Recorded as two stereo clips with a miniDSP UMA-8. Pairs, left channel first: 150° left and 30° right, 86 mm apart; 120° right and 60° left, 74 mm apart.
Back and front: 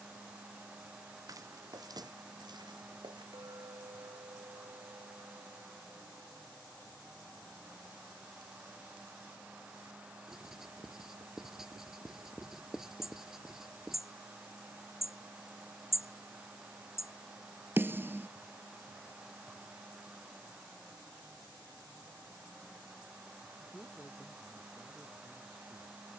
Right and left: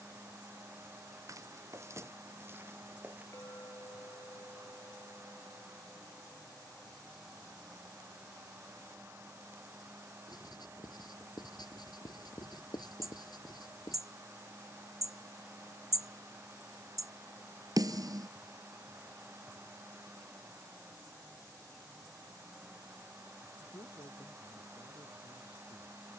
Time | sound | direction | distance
1.3 | footsteps | 15° left | ?
3.3 | a clink | 70° right | ?
10.3 | writing | 115° right | ?
13.0 | hammering | 95° left | ?
17.8 | a snare drum | 35° left | ?
23.6 | a man speaking | 130° right | ?